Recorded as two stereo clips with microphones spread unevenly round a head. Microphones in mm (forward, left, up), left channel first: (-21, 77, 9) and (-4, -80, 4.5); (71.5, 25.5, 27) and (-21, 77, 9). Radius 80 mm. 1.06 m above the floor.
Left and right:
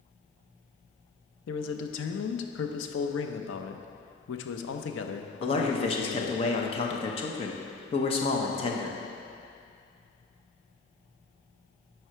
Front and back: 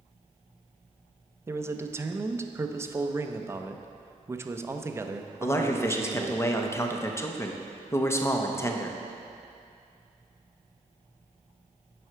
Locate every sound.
1.5 s a man speaking: 85° left, 0.7 m
5.4 s a man speaking: 40° left, 0.9 m